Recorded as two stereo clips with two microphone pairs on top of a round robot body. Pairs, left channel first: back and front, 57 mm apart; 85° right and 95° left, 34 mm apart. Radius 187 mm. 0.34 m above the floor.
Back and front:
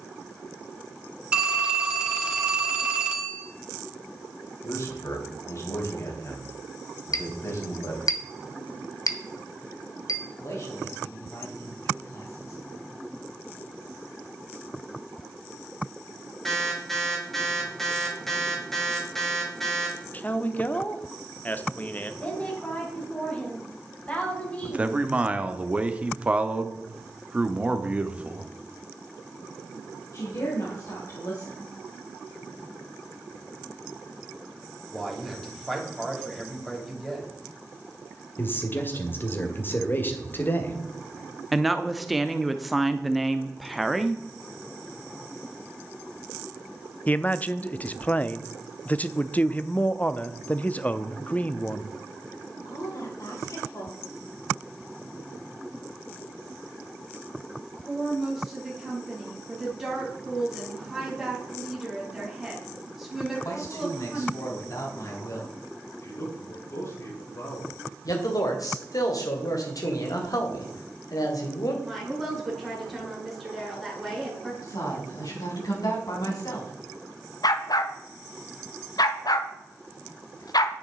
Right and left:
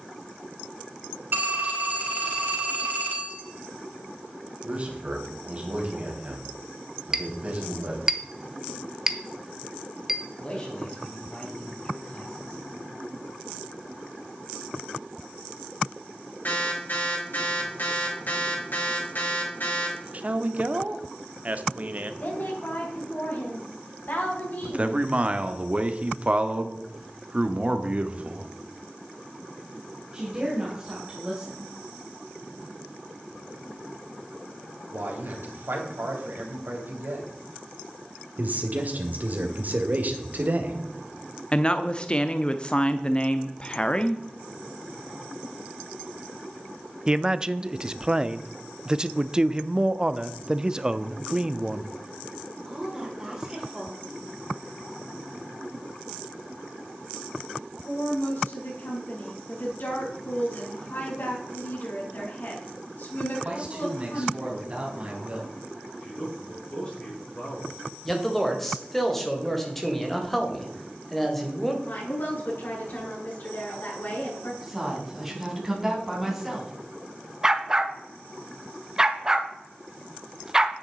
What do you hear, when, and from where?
1.3 s a phone ringing: 70° left, 4 m
4.6 s a man speaking: 145° left, 4 m
7.1 s a clink: 170° left, 1.3 m
10.4 s a man speaking: 150° right, 5 m
16.4 s an alarm: 95° right, 5 m
20.1 s a man speaking: 120° left, 1.3 m
22.2 s a woman speaking: 110° right, 4 m
24.6 s a man speaking: 50° left, 1.6 m
30.1 s a woman speaking: 155° left, 3 m
34.9 s a man speaking: 90° left, 3.5 m
38.4 s a man speaking: 125° left, 2.5 m
41.5 s a woman speaking: 80° right, 1.0 m
47.1 s a man speaking: 140° left, 0.8 m
52.6 s a woman speaking: 170° left, 7.5 m
57.9 s a woman speaking: 85° right, 4 m
63.5 s a man speaking: 145° left, 3.5 m
66.0 s a man speaking: 135° right, 6.5 m
68.0 s a man speaking: 170° right, 2 m
71.8 s a woman speaking: 95° right, 5.5 m
74.6 s a woman speaking: 175° left, 4 m
77.4 s a dog barking: 165° left, 0.8 m